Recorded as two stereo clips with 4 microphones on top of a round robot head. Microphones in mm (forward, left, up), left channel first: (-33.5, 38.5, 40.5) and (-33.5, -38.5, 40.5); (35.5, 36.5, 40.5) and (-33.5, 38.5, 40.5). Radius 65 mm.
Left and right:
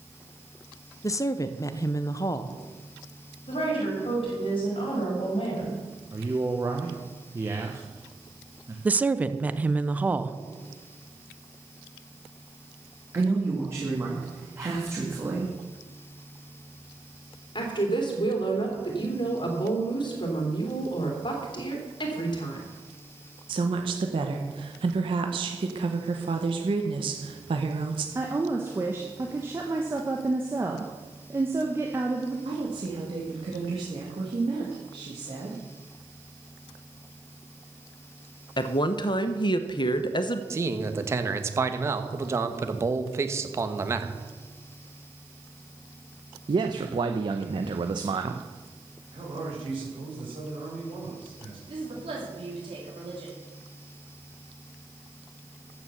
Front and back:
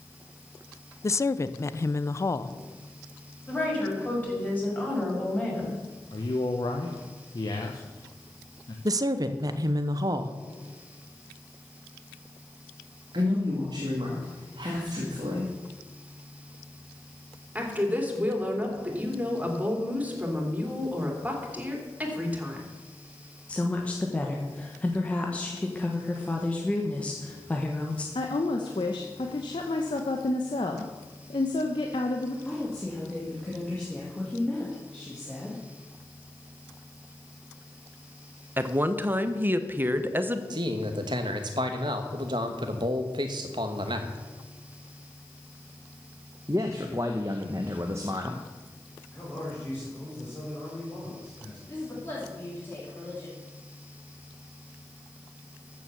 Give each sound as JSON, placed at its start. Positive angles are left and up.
{"t": 1.0, "sound": "a woman speaking", "azimuth_deg": 40, "distance_m": 0.7}
{"t": 3.5, "sound": "a woman speaking", "azimuth_deg": 65, "distance_m": 6.0}
{"t": 6.1, "sound": "a man speaking", "azimuth_deg": -30, "distance_m": 1.1}
{"t": 8.8, "sound": "a woman speaking", "azimuth_deg": -160, "distance_m": 0.8}
{"t": 13.1, "sound": "a man speaking", "azimuth_deg": -145, "distance_m": 2.5}
{"t": 17.6, "sound": "a woman speaking", "azimuth_deg": 110, "distance_m": 3.0}
{"t": 23.5, "sound": "a woman speaking", "azimuth_deg": -75, "distance_m": 1.2}
{"t": 28.1, "sound": "a woman speaking", "azimuth_deg": -25, "distance_m": 1.0}
{"t": 32.5, "sound": "a woman speaking", "azimuth_deg": -80, "distance_m": 2.0}
{"t": 38.6, "sound": "a woman speaking", "azimuth_deg": 115, "distance_m": 0.9}
{"t": 40.5, "sound": "a man speaking", "azimuth_deg": -145, "distance_m": 1.2}
{"t": 46.5, "sound": "a man speaking", "azimuth_deg": -120, "distance_m": 0.8}
{"t": 49.1, "sound": "a man speaking", "azimuth_deg": -70, "distance_m": 5.0}
{"t": 51.7, "sound": "a woman speaking", "azimuth_deg": -70, "distance_m": 3.0}